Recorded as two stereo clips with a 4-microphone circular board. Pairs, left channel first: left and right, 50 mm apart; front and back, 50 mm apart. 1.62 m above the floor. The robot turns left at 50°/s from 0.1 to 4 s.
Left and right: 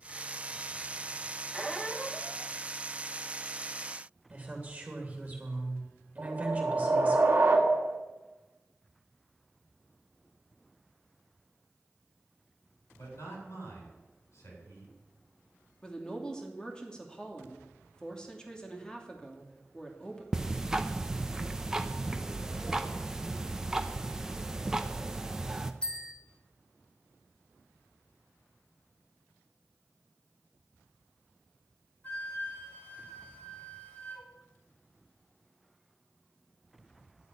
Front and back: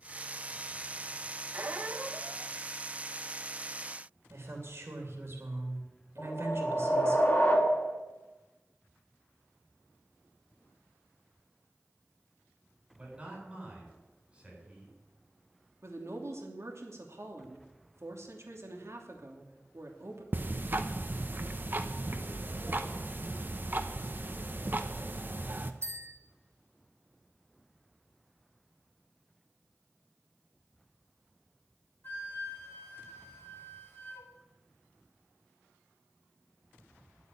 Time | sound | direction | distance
1.5 | a squeak | 175° right | 0.9 m
4.3 | a woman speaking | 160° right | 3 m
6.2 | a whoosh | 45° right | 2.5 m
13.0 | a man speaking | 110° left | 7.5 m
15.8 | a woman speaking | 160° left | 2.5 m
20.3 | ticking | 165° right | 0.8 m
25.8 | a bell | 160° left | 2.5 m
32.0 | a flute | 35° left | 3 m